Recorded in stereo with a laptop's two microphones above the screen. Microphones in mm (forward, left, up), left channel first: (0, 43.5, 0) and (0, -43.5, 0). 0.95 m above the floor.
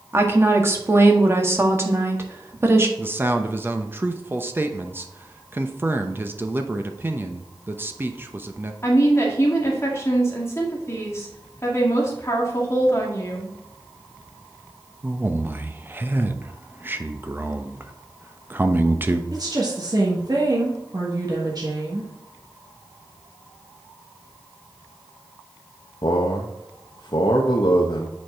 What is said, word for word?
I cannot explain what I saw tonight, but as the sound of his own truthful statements confirmed his deliberate opinion that speech was of no... I mean that human affections and sympathies have a most powerful hold on you. Oh, my head, she groaned, coming to... It's just the same thing, argued Emma Jane. Far, far below them,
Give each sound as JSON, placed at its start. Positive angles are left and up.
{"t": 0.1, "sound": "a woman speaking", "side_deg": -30, "distance_m": 1.7}
{"t": 3.0, "sound": "a man speaking", "side_deg": -25, "distance_m": 0.8}
{"t": 8.8, "sound": "a woman speaking", "side_deg": 30, "distance_m": 1.8}
{"t": 15.0, "sound": "a man speaking", "side_deg": -25, "distance_m": 0.9}
{"t": 19.3, "sound": "a woman speaking", "side_deg": -50, "distance_m": 1.3}
{"t": 26.0, "sound": "a man speaking", "side_deg": 60, "distance_m": 0.9}